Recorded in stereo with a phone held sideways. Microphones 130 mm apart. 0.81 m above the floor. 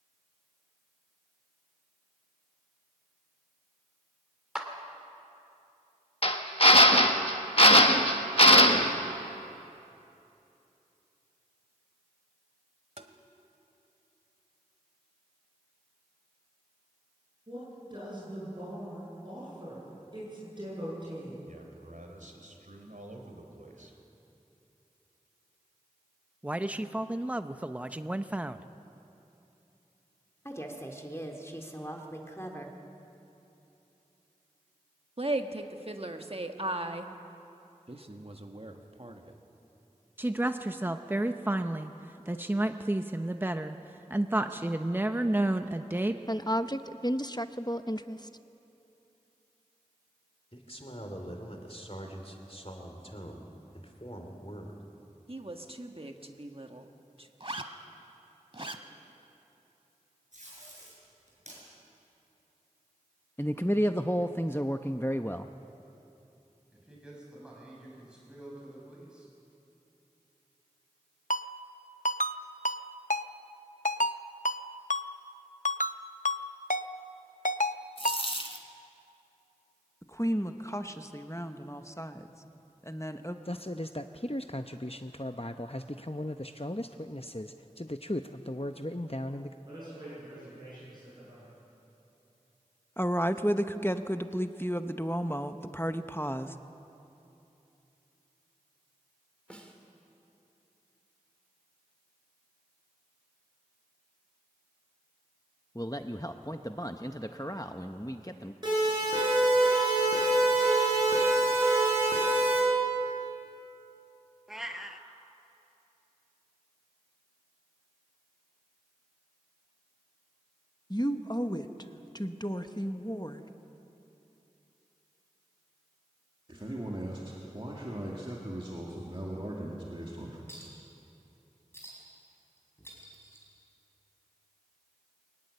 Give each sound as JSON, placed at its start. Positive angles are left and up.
{"t": 4.5, "sound": "a clap", "side_deg": -5, "distance_m": 2.5}
{"t": 6.2, "sound": "a drill", "side_deg": 45, "distance_m": 1.3}
{"t": 13.0, "sound": "tapping", "side_deg": -55, "distance_m": 1.2}
{"t": 17.5, "sound": "a woman speaking", "side_deg": -35, "distance_m": 9.0}
{"t": 21.4, "sound": "a man speaking", "side_deg": -85, "distance_m": 3.0}
{"t": 26.4, "sound": "a man speaking", "side_deg": -10, "distance_m": 0.6}
{"t": 30.4, "sound": "a woman speaking", "side_deg": 20, "distance_m": 1.8}
{"t": 35.2, "sound": "a woman speaking", "side_deg": -50, "distance_m": 1.3}
{"t": 37.9, "sound": "a man speaking", "side_deg": -45, "distance_m": 1.4}
{"t": 40.2, "sound": "a woman speaking", "side_deg": -15, "distance_m": 0.6}
{"t": 46.3, "sound": "a woman speaking", "side_deg": 30, "distance_m": 0.6}
{"t": 50.5, "sound": "a man speaking", "side_deg": 50, "distance_m": 2.5}
{"t": 55.3, "sound": "a woman speaking", "side_deg": -45, "distance_m": 1.4}
{"t": 57.4, "sound": "a zipper", "side_deg": -45, "distance_m": 1.1}
{"t": 60.3, "sound": "tape being pulled", "side_deg": -70, "distance_m": 6.5}
{"t": 63.4, "sound": "a man speaking", "side_deg": 20, "distance_m": 0.5}
{"t": 66.7, "sound": "a man speaking", "side_deg": -5, "distance_m": 6.5}
{"t": 71.3, "sound": "a ringtone", "side_deg": 80, "distance_m": 0.6}
{"t": 78.0, "sound": "a dropped coin", "side_deg": 45, "distance_m": 1.6}
{"t": 80.0, "sound": "a woman speaking", "side_deg": 20, "distance_m": 0.8}
{"t": 83.5, "sound": "a man speaking", "side_deg": 50, "distance_m": 0.5}
{"t": 89.7, "sound": "a man speaking", "side_deg": -35, "distance_m": 9.5}
{"t": 93.0, "sound": "a woman speaking", "side_deg": 20, "distance_m": 0.7}
{"t": 99.5, "sound": "a snare drum", "side_deg": 10, "distance_m": 2.0}
{"t": 105.8, "sound": "a man speaking", "side_deg": 25, "distance_m": 0.6}
{"t": 108.6, "sound": "a siren", "side_deg": -35, "distance_m": 9.5}
{"t": 114.5, "sound": "a cat meowing", "side_deg": -5, "distance_m": 1.2}
{"t": 120.9, "sound": "a woman speaking", "side_deg": 35, "distance_m": 0.9}
{"t": 126.5, "sound": "a man speaking", "side_deg": -40, "distance_m": 2.0}
{"t": 130.5, "sound": "a clink", "side_deg": 20, "distance_m": 5.0}